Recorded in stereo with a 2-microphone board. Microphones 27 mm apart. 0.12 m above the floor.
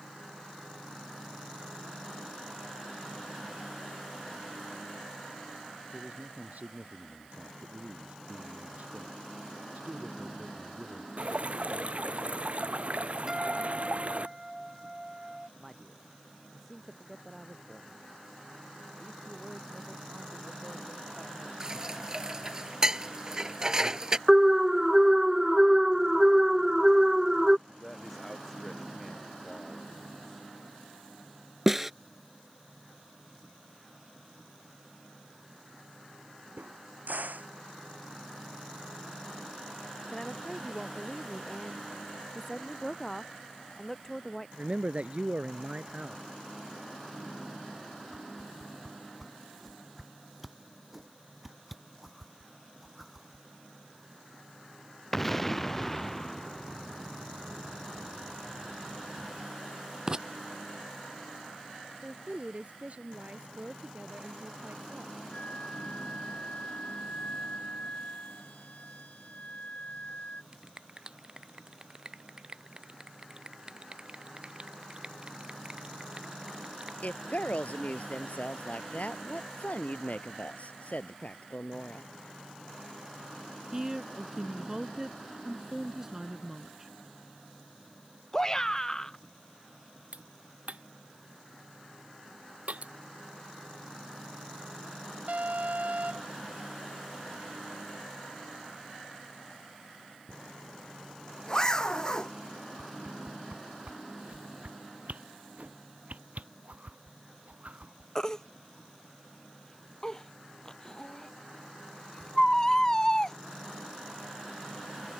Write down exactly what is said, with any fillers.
There was nothing significant in the fact that Louise, being in distress, stood at her bedroom giving. My dear, I seem to forget that I was born. These few words never sounded the words of that his outstretched hand falls. But I'm afraid you won't believe me, and he suddenly broke off and looked toward the white... Remember that you are in my power. Their food is fish and rice boiled together until quite soft. If girls amused themselves like that, what fun you'd make of us, said the practical Nora. Here, Opinion halted and formed his line of march.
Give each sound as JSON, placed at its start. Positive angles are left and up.
{"t": 5.9, "sound": "a man speaking", "side_deg": -65}
{"t": 11.2, "sound": "dripping", "side_deg": -50}
{"t": 13.3, "sound": "a guitar", "side_deg": -20}
{"t": 15.6, "sound": "a man speaking", "side_deg": 5}
{"t": 21.6, "sound": "dishes clattering", "side_deg": -20}
{"t": 24.3, "sound": "an alarm", "side_deg": -15}
{"t": 27.7, "sound": "a man speaking", "side_deg": 0}
{"t": 31.7, "sound": "a snare drum", "side_deg": -10}
{"t": 36.6, "sound": "a crack", "side_deg": -80}
{"t": 40.1, "sound": "a woman speaking", "side_deg": 10}
{"t": 44.6, "sound": "a man speaking", "side_deg": -45}
{"t": 48.1, "sound": "a whoosh", "side_deg": -5}
{"t": 55.1, "sound": "an explosion", "side_deg": 10}
{"t": 60.1, "sound": "writing", "side_deg": -25}
{"t": 62.0, "sound": "a woman speaking", "side_deg": -55}
{"t": 65.3, "sound": "a flute", "side_deg": 60}
{"t": 70.5, "sound": "a finger snap", "side_deg": -30}
{"t": 77.0, "sound": "a woman speaking", "side_deg": 60}
{"t": 83.7, "sound": "a woman speaking", "side_deg": -20}
{"t": 88.3, "sound": "a shout", "side_deg": 20}
{"t": 90.1, "sound": "a crack", "side_deg": -55}
{"t": 95.3, "sound": "an alarm", "side_deg": -55}
{"t": 100.3, "sound": "a zipper", "side_deg": 25}
{"t": 102.8, "sound": "a whoosh", "side_deg": -55}
{"t": 108.2, "sound": "a baby crying", "side_deg": 20}